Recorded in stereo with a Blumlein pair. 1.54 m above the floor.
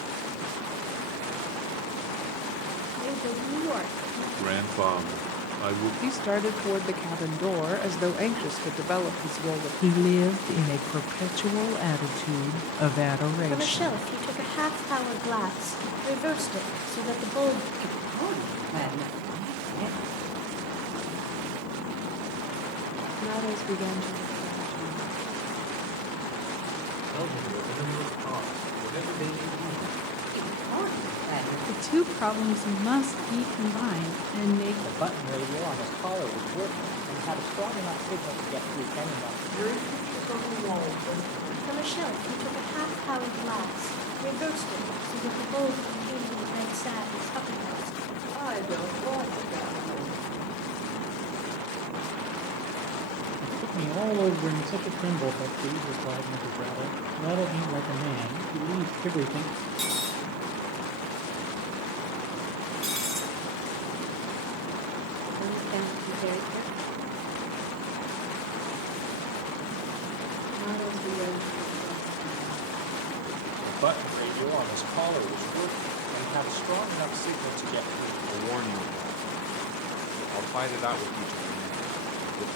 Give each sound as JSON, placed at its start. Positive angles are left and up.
{"t": 3.0, "sound": "a woman speaking", "azimuth_deg": 10, "distance_m": 1.5}
{"t": 4.4, "sound": "a man speaking", "azimuth_deg": -50, "distance_m": 0.7}
{"t": 6.0, "sound": "a woman speaking", "azimuth_deg": 15, "distance_m": 0.5}
{"t": 9.8, "sound": "a woman speaking", "azimuth_deg": 30, "distance_m": 0.5}
{"t": 13.5, "sound": "a woman speaking", "azimuth_deg": 10, "distance_m": 1.6}
{"t": 17.8, "sound": "a man speaking", "azimuth_deg": -50, "distance_m": 1.6}
{"t": 23.2, "sound": "a woman speaking", "azimuth_deg": 25, "distance_m": 1.1}
{"t": 27.1, "sound": "a man speaking", "azimuth_deg": 15, "distance_m": 6.0}
{"t": 30.3, "sound": "a man speaking", "azimuth_deg": -65, "distance_m": 2.5}
{"t": 31.7, "sound": "a woman speaking", "azimuth_deg": 10, "distance_m": 0.7}
{"t": 34.8, "sound": "a man speaking", "azimuth_deg": 5, "distance_m": 0.8}
{"t": 39.4, "sound": "a woman speaking", "azimuth_deg": 10, "distance_m": 6.0}
{"t": 41.7, "sound": "a woman speaking", "azimuth_deg": 0, "distance_m": 3.0}
{"t": 48.3, "sound": "a woman speaking", "azimuth_deg": -15, "distance_m": 3.5}
{"t": 53.4, "sound": "a man speaking", "azimuth_deg": -25, "distance_m": 1.0}
{"t": 59.8, "sound": "cutlery clinking", "azimuth_deg": 0, "distance_m": 3.5}
{"t": 65.4, "sound": "a woman speaking", "azimuth_deg": -60, "distance_m": 0.7}
{"t": 70.5, "sound": "a woman speaking", "azimuth_deg": -35, "distance_m": 4.5}
{"t": 73.6, "sound": "a man speaking", "azimuth_deg": -65, "distance_m": 0.9}
{"t": 78.3, "sound": "a man speaking", "azimuth_deg": 30, "distance_m": 0.9}